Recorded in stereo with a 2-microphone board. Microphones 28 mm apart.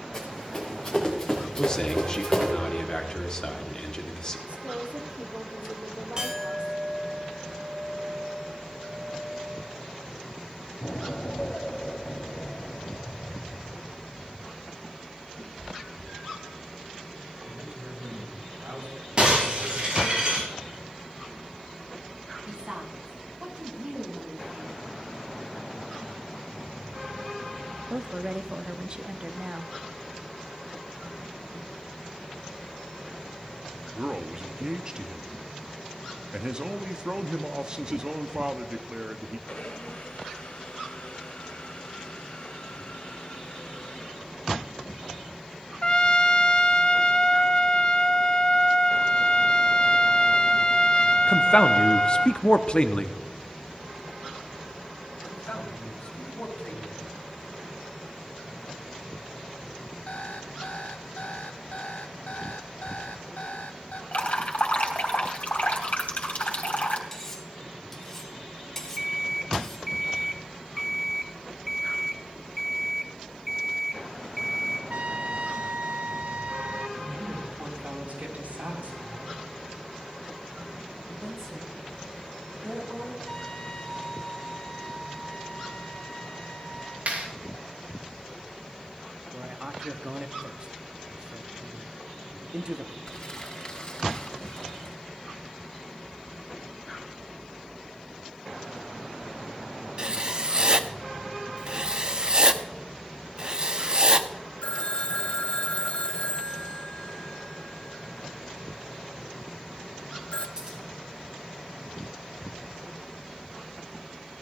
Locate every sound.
0.1 s running footsteps: 20° left (ahead or behind), 5.5 m; by 2.5 s 15° left (ahead or behind), 4 m
1.6 s a man speaking: 30° left (ahead or behind), 1.8 m
4.5 s a woman speaking: 55° right (ahead or behind), 1.8 m
6.2 s a clink: 25° right (ahead or behind), 1.9 m
10.8 s an explosion: 65° left (ahead or behind), 2.5 m
15.4 s a cat meowing: 85° right, 3.5 m
17.4 s a man speaking: 75° right (ahead or behind), 5.5 m
19.2 s breaking glass: 35° right (ahead or behind), 6.5 m
22.4 s a woman speaking: 50° right (ahead or behind), 4.5 m
27.9 s a woman speaking: 30° right (ahead or behind), 0.6 m
34.0 s a man speaking: 30° right (ahead or behind), 0.7 m
39.5 s a blender: 55° left (ahead or behind), 1.2 m
45.8 s a trumpet: 35° left (ahead or behind), 0.5 m
51.3 s a man speaking: 40° left (ahead or behind), 0.8 m
55.2 s a man speaking: 70° left (ahead or behind), 3 m
60.1 s an alarm clock: 60° left (ahead or behind), 1.2 m
64.1 s dripping: 60° left (ahead or behind), 3 m
67.1 s cutlery clinking: 15° left (ahead or behind), 2 m
69.0 s an alarm clock: centre (ahead or behind), 0.8 m
74.9 s a trumpet: 55° right (ahead or behind), 0.6 m
77.0 s a woman speaking: 80° right, 4.5 m
81.2 s a woman speaking: 25° left (ahead or behind), 3.5 m
83.2 s a trumpet: 40° left (ahead or behind), 2 m
87.1 s a clap: 65° right (ahead or behind), 4 m
89.3 s a man speaking: 35° right (ahead or behind), 0.8 m
93.1 s crumpling: 35° left (ahead or behind), 3.5 m
100.0 s writing: 30° right (ahead or behind), 0.9 m
104.6 s a phone ringing: 55° left (ahead or behind), 0.7 m
110.6 s scissors: 25° right (ahead or behind), 4 m